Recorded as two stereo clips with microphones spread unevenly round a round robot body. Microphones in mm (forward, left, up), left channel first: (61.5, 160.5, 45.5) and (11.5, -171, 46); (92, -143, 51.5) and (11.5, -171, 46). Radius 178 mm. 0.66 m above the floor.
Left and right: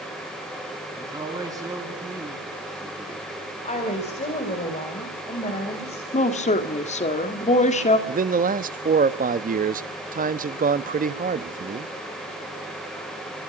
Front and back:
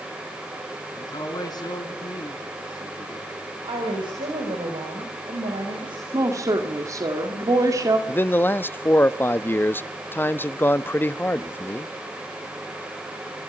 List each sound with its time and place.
0.9 s a woman speaking: 20° right, 7 m
3.6 s a woman speaking: 155° left, 3 m
6.1 s a woman speaking: 150° left, 1.9 m
8.1 s a man speaking: 45° right, 0.8 m